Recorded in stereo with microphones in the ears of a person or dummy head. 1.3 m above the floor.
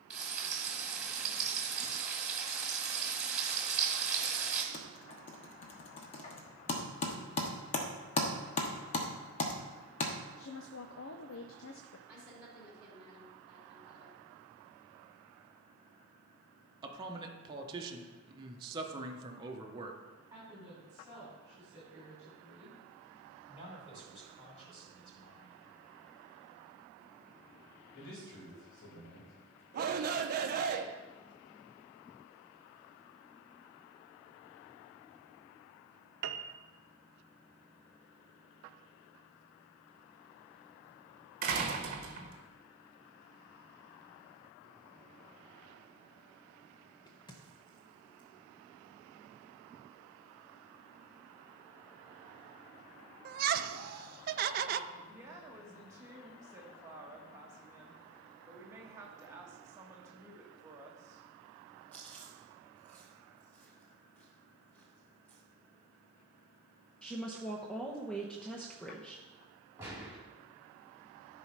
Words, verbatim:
She must walk all the way to test her. I said nothing with him, madam. A prominent politician mm, suffering from overwork. Happened of itself, she said irritably. None of us was conscious in this moment. It is true, said the man. Have to ask someone to move it for us. She must walk all the way to Testbridge.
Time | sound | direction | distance
0.1 | frying | 10° right (ahead or behind) | 1.6 m
4.7 | typing on a keyboard | 40° left (ahead or behind) | 1.2 m
10.4 | a woman speaking | 70° left (ahead or behind) | 0.6 m
12.1 | a woman speaking | 5° right (ahead or behind) | 3.5 m
16.8 | a man speaking | 25° right (ahead or behind) | 1.1 m
20.3 | a woman speaking | 15° right (ahead or behind) | 3.5 m
23.5 | a man speaking | 35° left (ahead or behind) | 4 m
27.9 | a man speaking | 55° left (ahead or behind) | 3 m
29.7 | a shout | 50° right (ahead or behind) | 0.8 m
36.2 | a piano | 60° right (ahead or behind) | 0.5 m
41.4 | a door slam | 50° right (ahead or behind) | 1.3 m
47.1 | a crack | 20° left (ahead or behind) | 0.8 m
53.2 | laughter | 40° right (ahead or behind) | 0.5 m
55.0 | a woman speaking | 15° right (ahead or behind) | 1.5 m
61.9 | chewing | 5° left (ahead or behind) | 1.1 m
67.0 | a woman speaking | 5° left (ahead or behind) | 0.9 m
69.8 | a gunshot | 15° right (ahead or behind) | 4 m